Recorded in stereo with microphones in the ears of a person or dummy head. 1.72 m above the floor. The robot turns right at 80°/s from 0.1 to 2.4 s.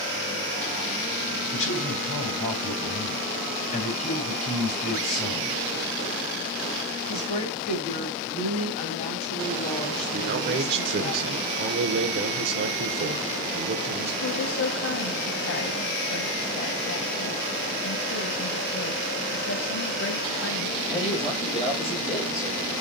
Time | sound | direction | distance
1.5 | a man speaking | 70° left | 7.5 m
7.1 | a woman speaking | 35° left (ahead or behind) | 7 m
10.1 | a man speaking | 50° right (ahead or behind) | 1.3 m
14.2 | a woman speaking | 70° left (ahead or behind) | 1.7 m
20.9 | a man speaking | 30° left (ahead or behind) | 7 m